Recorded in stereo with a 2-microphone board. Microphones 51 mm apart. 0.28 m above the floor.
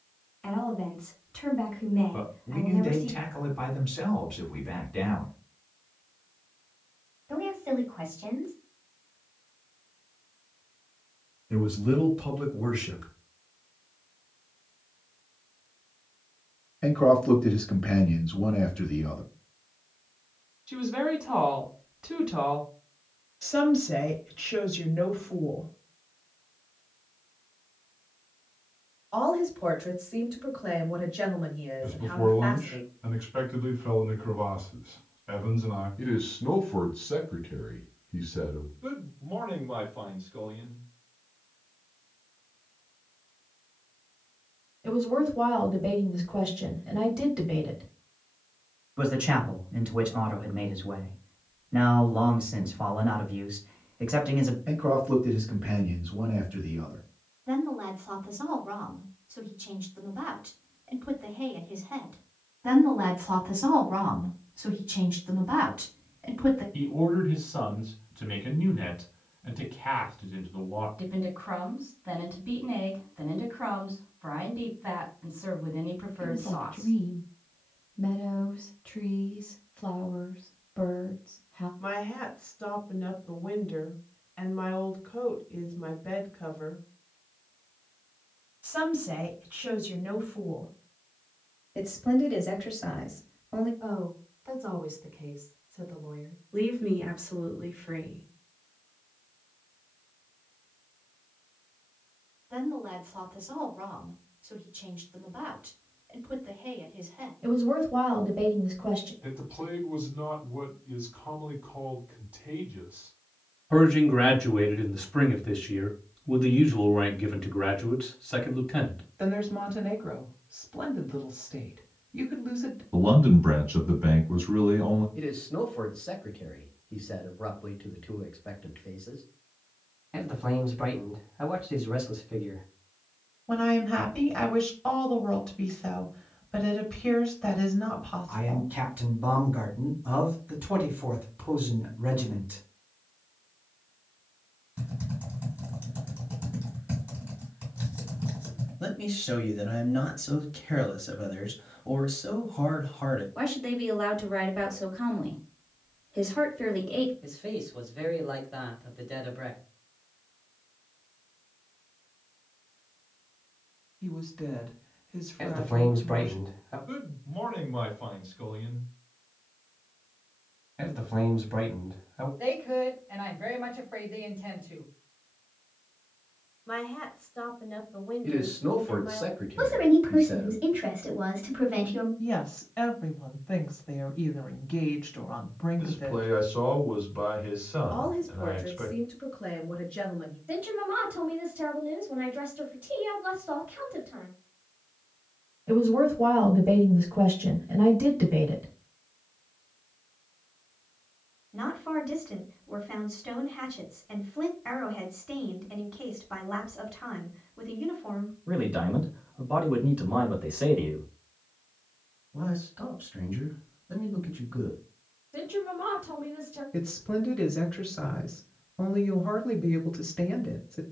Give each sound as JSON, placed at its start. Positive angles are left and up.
{"t": 0.4, "sound": "a woman speaking", "side_deg": 15, "distance_m": 1.5}
{"t": 2.1, "sound": "a man speaking", "side_deg": 10, "distance_m": 1.5}
{"t": 7.3, "sound": "a woman speaking", "side_deg": -30, "distance_m": 1.8}
{"t": 11.5, "sound": "a man speaking", "side_deg": -15, "distance_m": 1.4}
{"t": 16.8, "sound": "a man speaking", "side_deg": 15, "distance_m": 0.9}
{"t": 20.7, "sound": "a woman speaking", "side_deg": -20, "distance_m": 1.7}
{"t": 23.4, "sound": "a woman speaking", "side_deg": 0, "distance_m": 1.3}
{"t": 29.1, "sound": "a woman speaking", "side_deg": -10, "distance_m": 1.6}
{"t": 31.8, "sound": "a man speaking", "side_deg": -10, "distance_m": 1.6}
{"t": 36.0, "sound": "a man speaking", "side_deg": 20, "distance_m": 1.2}
{"t": 38.8, "sound": "a man speaking", "side_deg": -25, "distance_m": 1.2}
{"t": 44.8, "sound": "a woman speaking", "side_deg": -10, "distance_m": 1.4}
{"t": 49.0, "sound": "a man speaking", "side_deg": -25, "distance_m": 1.0}
{"t": 54.7, "sound": "a man speaking", "side_deg": -20, "distance_m": 1.0}
{"t": 57.5, "sound": "a woman speaking", "side_deg": -35, "distance_m": 1.2}
{"t": 62.6, "sound": "a woman speaking", "side_deg": -25, "distance_m": 1.6}
{"t": 66.7, "sound": "a man speaking", "side_deg": -10, "distance_m": 1.5}
{"t": 71.0, "sound": "a woman speaking", "side_deg": -35, "distance_m": 1.9}
{"t": 76.2, "sound": "a woman speaking", "side_deg": 25, "distance_m": 0.9}
{"t": 81.8, "sound": "a woman speaking", "side_deg": 25, "distance_m": 1.0}
{"t": 88.6, "sound": "a woman speaking", "side_deg": -35, "distance_m": 1.7}
{"t": 91.8, "sound": "a woman speaking", "side_deg": -5, "distance_m": 1.4}
{"t": 93.8, "sound": "a woman speaking", "side_deg": -35, "distance_m": 1.6}
{"t": 96.5, "sound": "a woman speaking", "side_deg": -15, "distance_m": 1.6}
{"t": 102.5, "sound": "a woman speaking", "side_deg": -35, "distance_m": 1.5}
{"t": 107.4, "sound": "a woman speaking", "side_deg": -20, "distance_m": 0.9}
{"t": 109.2, "sound": "a man speaking", "side_deg": -30, "distance_m": 1.8}
{"t": 113.7, "sound": "a man speaking", "side_deg": 0, "distance_m": 1.7}
{"t": 119.2, "sound": "a woman speaking", "side_deg": -20, "distance_m": 1.2}
{"t": 122.9, "sound": "a man speaking", "side_deg": -50, "distance_m": 1.4}
{"t": 125.2, "sound": "a man speaking", "side_deg": 20, "distance_m": 0.9}
{"t": 130.1, "sound": "a man speaking", "side_deg": -20, "distance_m": 1.8}
{"t": 133.5, "sound": "a woman speaking", "side_deg": 15, "distance_m": 1.2}
{"t": 138.3, "sound": "a man speaking", "side_deg": -35, "distance_m": 1.8}
{"t": 144.8, "sound": "typing on a keyboard", "side_deg": -35, "distance_m": 1.7}
{"t": 148.8, "sound": "a man speaking", "side_deg": 5, "distance_m": 1.2}
{"t": 153.3, "sound": "a woman speaking", "side_deg": 0, "distance_m": 1.3}
{"t": 157.2, "sound": "a man speaking", "side_deg": -10, "distance_m": 1.1}
{"t": 164.0, "sound": "a woman speaking", "side_deg": 10, "distance_m": 1.0}
{"t": 165.4, "sound": "a man speaking", "side_deg": 10, "distance_m": 1.5}
{"t": 166.9, "sound": "a man speaking", "side_deg": -10, "distance_m": 1.3}
{"t": 170.8, "sound": "a man speaking", "side_deg": -15, "distance_m": 1.3}
{"t": 172.4, "sound": "a woman speaking", "side_deg": -30, "distance_m": 1.7}
{"t": 176.7, "sound": "a woman speaking", "side_deg": 15, "distance_m": 1.1}
{"t": 178.2, "sound": "a man speaking", "side_deg": -5, "distance_m": 1.0}
{"t": 179.6, "sound": "a woman speaking", "side_deg": -35, "distance_m": 1.4}
{"t": 182.2, "sound": "a woman speaking", "side_deg": 20, "distance_m": 0.9}
{"t": 185.8, "sound": "a man speaking", "side_deg": -30, "distance_m": 1.8}
{"t": 187.9, "sound": "a woman speaking", "side_deg": 20, "distance_m": 1.5}
{"t": 190.5, "sound": "a woman speaking", "side_deg": -35, "distance_m": 1.4}
{"t": 195.7, "sound": "a woman speaking", "side_deg": -50, "distance_m": 1.3}
{"t": 201.5, "sound": "a woman speaking", "side_deg": -10, "distance_m": 1.0}
{"t": 208.5, "sound": "a man speaking", "side_deg": -30, "distance_m": 1.2}
{"t": 212.3, "sound": "a man speaking", "side_deg": -40, "distance_m": 1.7}
{"t": 215.3, "sound": "a woman speaking", "side_deg": -40, "distance_m": 1.2}
{"t": 216.7, "sound": "a woman speaking", "side_deg": 15, "distance_m": 1.1}